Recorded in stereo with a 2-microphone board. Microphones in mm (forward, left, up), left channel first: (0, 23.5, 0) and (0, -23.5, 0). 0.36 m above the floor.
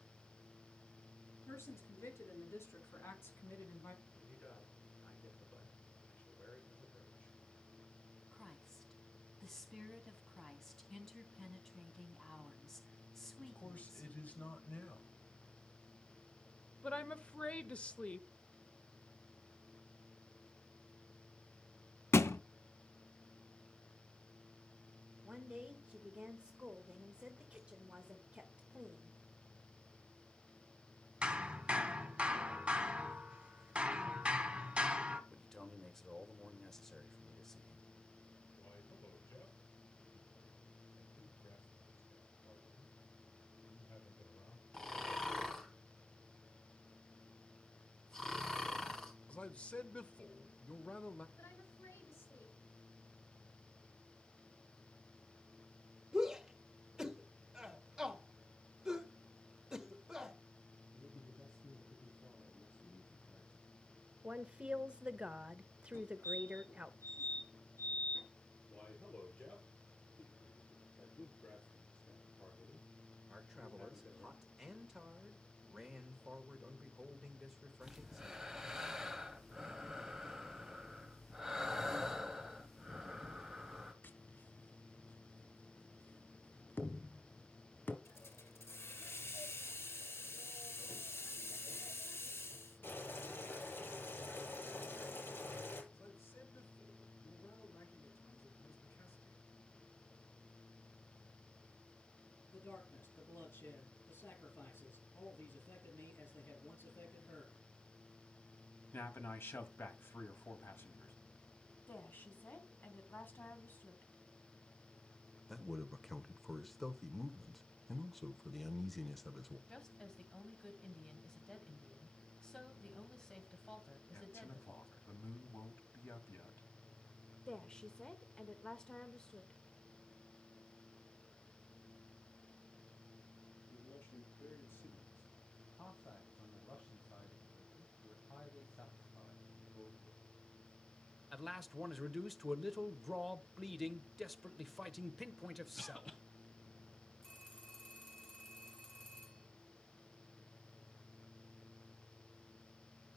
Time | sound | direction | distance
1.5 | a woman speaking | 75° left (ahead or behind) | 5 m
4.0 | a man speaking | 40° left (ahead or behind) | 5 m
8.3 | a woman speaking | 10° left (ahead or behind) | 2.5 m
13.4 | a man speaking | 35° left (ahead or behind) | 1.8 m
16.8 | a woman speaking | 25° left (ahead or behind) | 0.8 m
22.1 | a thud | 80° left | 0.6 m
25.2 | a woman speaking | 20° right (ahead or behind) | 1.4 m
31.2 | hammering | 25° right (ahead or behind) | 1.7 m
35.3 | a man speaking | 10° left (ahead or behind) | 1.3 m
38.6 | a man speaking | 80° left | 8 m
44.7 | snoring | 15° left (ahead or behind) | 3.5 m
49.3 | a man speaking | 25° left (ahead or behind) | 0.9 m
51.4 | a woman speaking | 75° left (ahead or behind) | 5.5 m
56.1 | a shout | 10° right (ahead or behind) | 1.6 m
60.9 | a man speaking | 40° left (ahead or behind) | 2.5 m
64.2 | a woman speaking | 25° right (ahead or behind) | 0.9 m
65.9 | a fire alarm | 65° left (ahead or behind) | 7.5 m
68.7 | a man speaking | 40° left (ahead or behind) | 5 m
73.3 | a man speaking | 5° right (ahead or behind) | 1.5 m
77.8 | breathing | 10° right (ahead or behind) | 1.5 m
84.0 | tapping | 50° left (ahead or behind) | 1.6 m
88.0 | a hiss | 75° left (ahead or behind) | 2.5 m
92.8 | boiling | 60° left (ahead or behind) | 7 m
95.9 | a man speaking | 75° left (ahead or behind) | 6.5 m
102.5 | a man speaking | 60° left (ahead or behind) | 8 m
108.9 | a man speaking | 60° left (ahead or behind) | 2.0 m
111.9 | a woman speaking | 50° left (ahead or behind) | 2.5 m
115.5 | a man speaking | 5° left (ahead or behind) | 0.8 m
119.7 | a woman speaking | 15° left (ahead or behind) | 2 m
124.1 | a man speaking | 65° left (ahead or behind) | 1.9 m
127.5 | a woman speaking | 15° left (ahead or behind) | 0.9 m
133.7 | a man speaking | 65° left (ahead or behind) | 6.5 m
135.6 | a man speaking | 40° left (ahead or behind) | 2 m
141.3 | a man speaking | centre (ahead or behind) | 0.9 m
145.8 | a cough | 15° left (ahead or behind) | 2 m
147.2 | a phone ringing | 10° left (ahead or behind) | 2.5 m